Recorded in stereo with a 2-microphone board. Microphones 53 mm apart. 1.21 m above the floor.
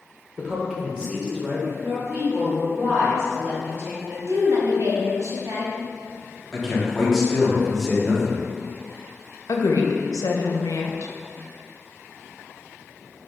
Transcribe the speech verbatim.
The publican seized his right. Your people were wise to let me take them. Do let me get in, Mister Fenn. I kept quite still and said nothing. Agreed, said Henriette.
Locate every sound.
0.4 s a man speaking: 15° right (ahead or behind), 0.7 m
1.8 s a woman speaking: 40° right (ahead or behind), 1.1 m
4.3 s a woman speaking: 65° right (ahead or behind), 1.0 m
6.5 s a man speaking: 5° left (ahead or behind), 1.2 m
9.5 s a woman speaking: 90° left, 0.5 m